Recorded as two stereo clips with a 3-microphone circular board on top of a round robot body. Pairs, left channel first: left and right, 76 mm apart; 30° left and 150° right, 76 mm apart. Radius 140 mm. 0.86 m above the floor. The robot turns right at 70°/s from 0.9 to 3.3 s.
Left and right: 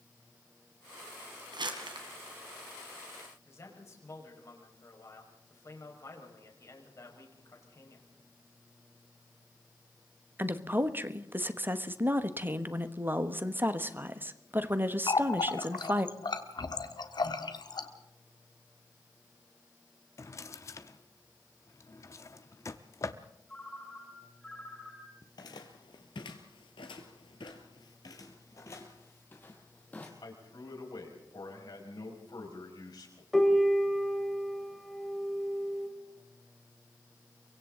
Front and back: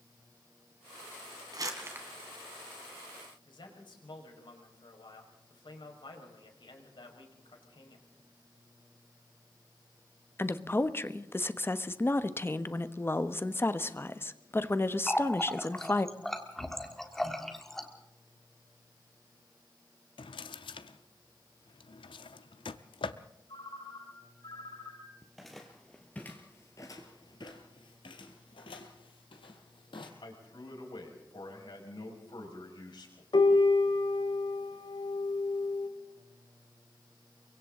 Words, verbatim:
Resentment smoldered among them for a while, to flame out violently at the end of that week in Cartagena. And of poetry, the success is not attained when it lulls and satisfies, but when it astonishes and fires. I threw it away, for I had no further use for it.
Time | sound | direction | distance
1.5 | crumpling | 115° right | 2.5 m
3.5 | a man speaking | 40° left | 5.5 m
10.4 | a woman speaking | 30° right | 1.4 m
15.1 | a running tap | 115° left | 1.7 m
20.2 | a drawer | 35° left | 0.7 m
23.5 | a ringtone | 10° left | 9.5 m
25.2 | footsteps | 125° left | 1.7 m
30.2 | a man speaking | 55° left | 6 m
33.3 | a piano | 5° left | 2.5 m